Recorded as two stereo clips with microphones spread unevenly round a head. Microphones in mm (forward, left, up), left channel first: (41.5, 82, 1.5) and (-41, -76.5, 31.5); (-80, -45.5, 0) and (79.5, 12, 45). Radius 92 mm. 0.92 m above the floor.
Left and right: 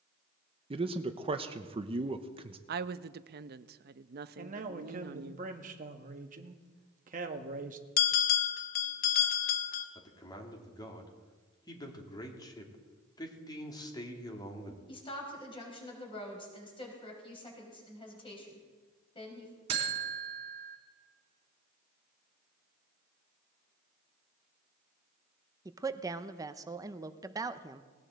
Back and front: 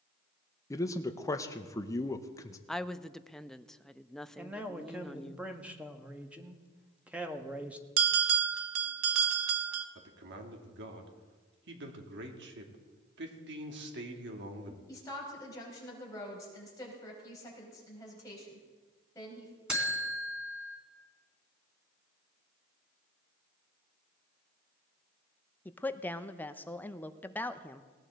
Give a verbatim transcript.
It isn't a question for you of cons I was the dependent. I did nothing And but now we lean come on to the you. Brimstone region. Cattle raised. At the command of God, he built a great ship, fifteen stadia long and He stopped at the junction of the roads, then stood for a few seconds in hesitation. Then he He put down the vessel and looked about him.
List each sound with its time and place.
0.7 s a man speaking: 165° right, 0.9 m
2.7 s a woman speaking: 80° right, 0.6 m
4.4 s a man speaking: 70° right, 1.6 m
8.0 s a bell: 25° left, 1.2 m
9.9 s a man speaking: 5° right, 2.5 m
14.9 s a woman speaking: 125° left, 5 m
19.7 s a buzzer: 65° right, 4 m
25.6 s a woman speaking: 175° left, 0.8 m